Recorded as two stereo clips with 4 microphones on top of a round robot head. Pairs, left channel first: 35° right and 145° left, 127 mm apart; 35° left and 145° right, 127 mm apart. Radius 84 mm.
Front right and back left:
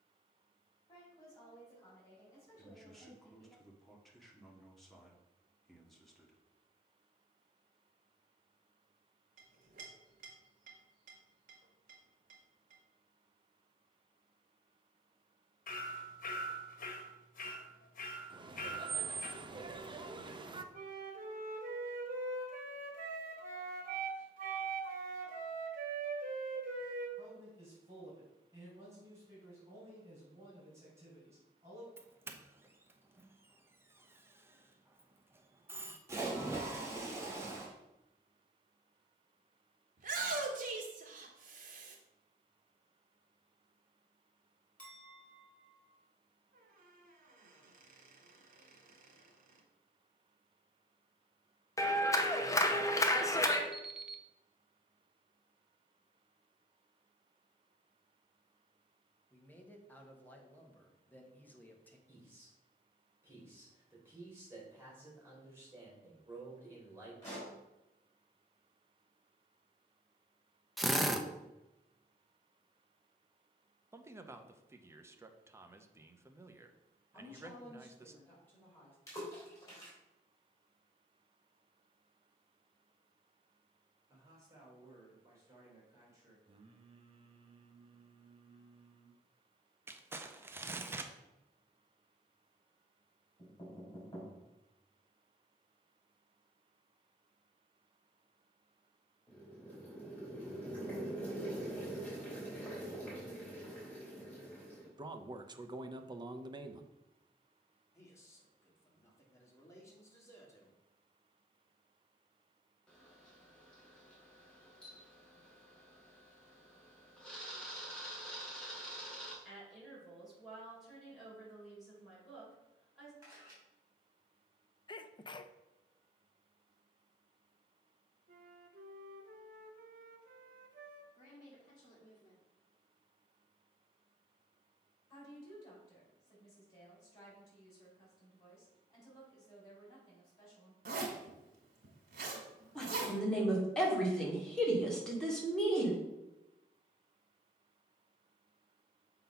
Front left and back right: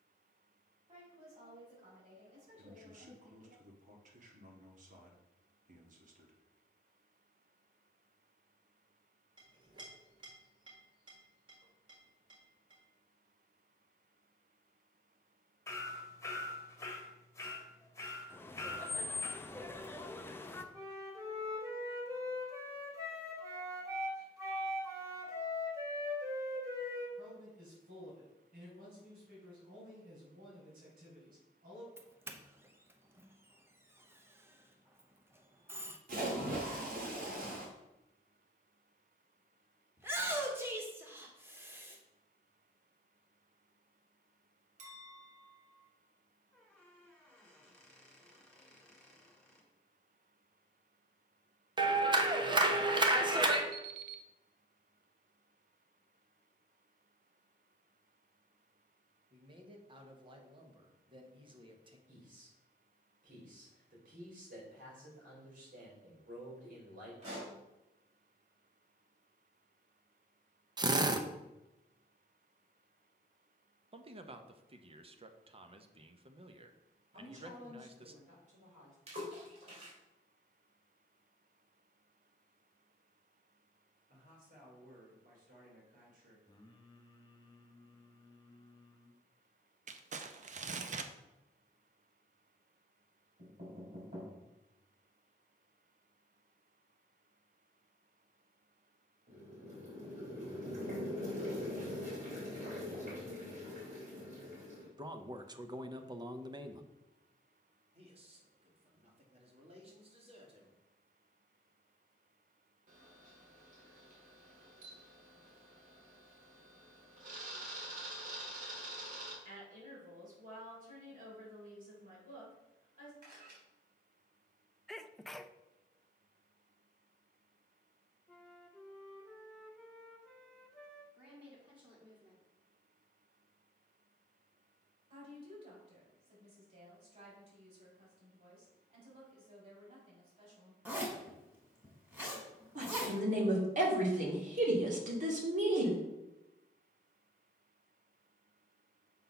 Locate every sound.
0.9 s a woman speaking: 95° right, 3 m; by 3.6 s 110° right, 5 m
2.6 s a man speaking: 125° right, 1.6 m
9.4 s a clink: 160° left, 1.7 m
15.7 s hammering: 30° right, 1.2 m
18.3 s laughter: 105° left, 0.9 m
20.7 s a flute: 150° left, 2 m
27.2 s a man speaking: 145° right, 4 m
32.0 s a doorbell: straight behind, 0.8 m
36.1 s a splash: 145° right, 1.7 m
40.0 s a shout: 145° left, 1.7 m
44.8 s a clink: 120° right, 2 m
46.5 s a squeak: 120° left, 1.6 m
51.8 s a clap: 100° right, 0.9 m
53.7 s an alarm clock: 130° right, 0.5 m
59.3 s a man speaking: 110° right, 1.5 m
62.1 s a man speaking: 145° right, 4 m
67.2 s a pop: 105° right, 4.5 m
70.8 s a drill: 125° right, 0.8 m
73.9 s a man speaking: 155° right, 0.8 m
77.1 s a woman speaking: 110° right, 4.5 m
79.1 s a splash: 100° right, 3.5 m
84.1 s a man speaking: 150° right, 2.5 m
86.5 s singing: 100° left, 1.1 m
89.9 s crumpling: 145° right, 0.6 m
93.4 s knocking: 105° right, 3.5 m
99.3 s boiling: 115° right, 3 m
105.0 s a man speaking: straight behind, 0.8 m
107.9 s a man speaking: 105° right, 2 m
112.9 s a camera shutter: 120° right, 1.8 m
119.5 s a woman speaking: 130° right, 4 m
123.2 s a camera shutter: 145° right, 4 m
124.9 s a sneeze: 50° right, 0.6 m
128.3 s a flute: 125° left, 0.8 m
131.1 s a woman speaking: 90° right, 2.0 m
135.1 s a woman speaking: 105° right, 4 m
140.8 s a zipper: 140° left, 1.8 m
142.8 s a woman speaking: 120° right, 2 m